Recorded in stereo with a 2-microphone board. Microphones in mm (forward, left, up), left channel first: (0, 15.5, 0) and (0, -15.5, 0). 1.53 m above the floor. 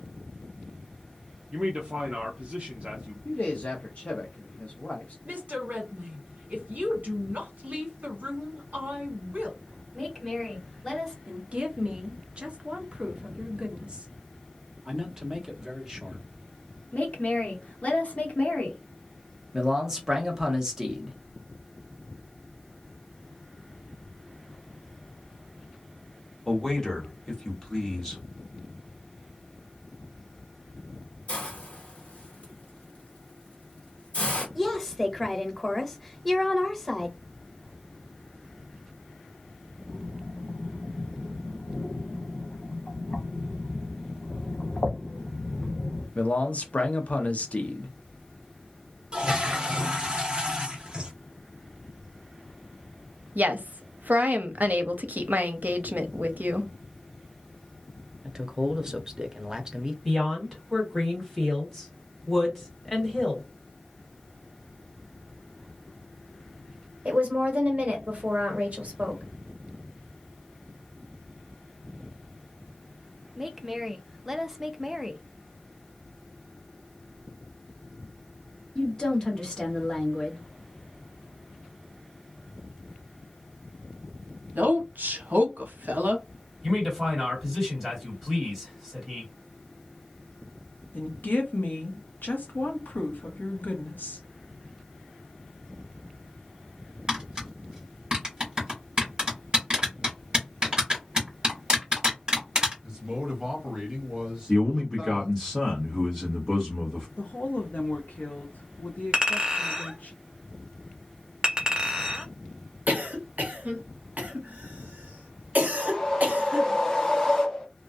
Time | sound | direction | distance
1.5 | a man speaking | 40° right (ahead or behind) | 0.5 m
3.2 | a man speaking | 45° left (ahead or behind) | 0.6 m
5.2 | a woman speaking | 60° right (ahead or behind) | 1.3 m
9.9 | a woman speaking | 10° left (ahead or behind) | 1.6 m
11.3 | a woman speaking | 35° right (ahead or behind) | 0.7 m
14.8 | a man speaking | 15° right (ahead or behind) | 1.0 m
16.9 | a woman speaking | 50° left (ahead or behind) | 0.9 m
19.5 | a man speaking | 15° right (ahead or behind) | 0.9 m
26.4 | a man speaking | 20° left (ahead or behind) | 1.2 m
31.3 | a hiss | 40° left (ahead or behind) | 1.2 m
34.5 | a woman speaking | 5° right (ahead or behind) | 0.6 m
39.9 | breathing | 70° left (ahead or behind) | 0.7 m
46.1 | a man speaking | 45° left (ahead or behind) | 0.6 m
49.1 | a toilet flushing | 30° right (ahead or behind) | 0.6 m
53.4 | a woman speaking | 70° right (ahead or behind) | 0.5 m
58.2 | a man speaking | 25° right (ahead or behind) | 0.5 m
60.0 | a woman speaking | 10° left (ahead or behind) | 1.7 m
67.0 | a woman speaking | 45° right (ahead or behind) | 1.2 m
73.4 | a woman speaking | 10° right (ahead or behind) | 0.5 m
78.8 | a woman speaking | 25° left (ahead or behind) | 1.1 m
84.6 | a woman speaking | 70° right (ahead or behind) | 0.8 m
86.6 | a man speaking | 5° left (ahead or behind) | 1.6 m
90.9 | a woman speaking | 70° left (ahead or behind) | 0.9 m
97.1 | tapping | 30° right (ahead or behind) | 1.6 m
102.8 | a man speaking | 20° right (ahead or behind) | 1.3 m
104.5 | a man speaking | 15° left (ahead or behind) | 0.8 m
107.2 | a woman speaking | 75° left (ahead or behind) | 0.5 m
109.1 | a clink | 30° right (ahead or behind) | 0.5 m
112.9 | a cough | 60° right (ahead or behind) | 1.1 m
115.8 | a whoosh | 20° left (ahead or behind) | 0.7 m